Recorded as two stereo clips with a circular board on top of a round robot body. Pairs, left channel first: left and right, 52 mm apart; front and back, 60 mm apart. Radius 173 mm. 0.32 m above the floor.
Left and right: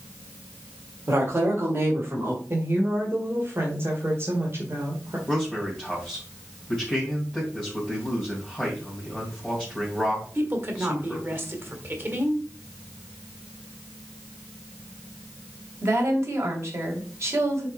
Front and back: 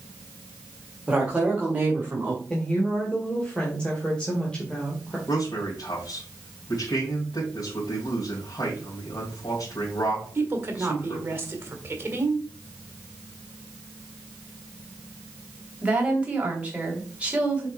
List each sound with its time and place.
1.1 s a woman speaking: 105° right, 2 m; by 2.4 s 125° right, 2.5 m
2.5 s a woman speaking: 70° right, 2 m
5.3 s a man speaking: straight ahead, 3 m
10.3 s a woman speaking: 130° right, 2.5 m
15.8 s a woman speaking: 110° right, 3 m